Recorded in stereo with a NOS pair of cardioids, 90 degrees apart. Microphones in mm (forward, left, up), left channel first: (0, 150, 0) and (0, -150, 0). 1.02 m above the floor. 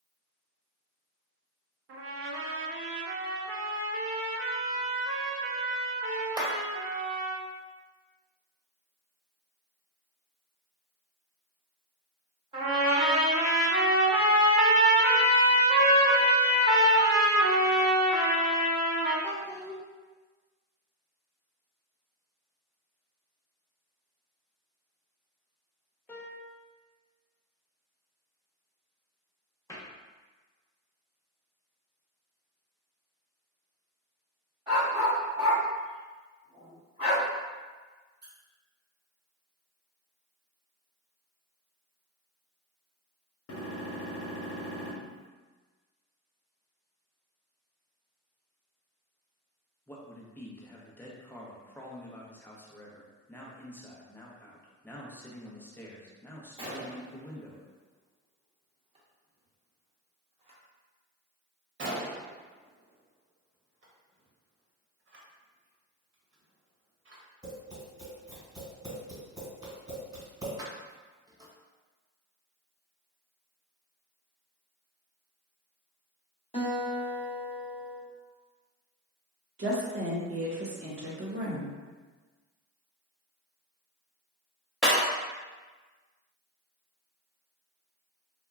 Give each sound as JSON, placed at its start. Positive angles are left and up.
{"t": 1.9, "sound": "a trumpet", "azimuth_deg": -45, "distance_m": 0.5}
{"t": 6.4, "sound": "a clap", "azimuth_deg": -10, "distance_m": 1.2}
{"t": 12.5, "sound": "a trumpet", "azimuth_deg": -20, "distance_m": 1.3}
{"t": 19.2, "sound": "a child speaking", "azimuth_deg": -40, "distance_m": 0.7}
{"t": 26.1, "sound": "a piano", "azimuth_deg": 5, "distance_m": 0.6}
{"t": 29.7, "sound": "a cupboard door", "azimuth_deg": 10, "distance_m": 0.9}
{"t": 34.7, "sound": "a dog barking", "azimuth_deg": -20, "distance_m": 1.4}
{"t": 38.2, "sound": "a squeak", "azimuth_deg": -35, "distance_m": 0.7}
{"t": 43.5, "sound": "a gunshot", "azimuth_deg": 60, "distance_m": 1.1}
{"t": 49.9, "sound": "a man speaking", "azimuth_deg": 5, "distance_m": 0.6}
{"t": 56.6, "sound": "a gunshot", "azimuth_deg": -20, "distance_m": 0.9}
{"t": 61.8, "sound": "a gunshot", "azimuth_deg": -40, "distance_m": 1.0}
{"t": 67.4, "sound": "tapping", "azimuth_deg": -10, "distance_m": 1.5}
{"t": 70.6, "sound": "keys jangling", "azimuth_deg": -15, "distance_m": 0.7}
{"t": 76.5, "sound": "a guitar", "azimuth_deg": 20, "distance_m": 0.9}
{"t": 79.6, "sound": "a woman speaking", "azimuth_deg": -50, "distance_m": 1.0}
{"t": 84.8, "sound": "breaking glass", "azimuth_deg": 0, "distance_m": 0.9}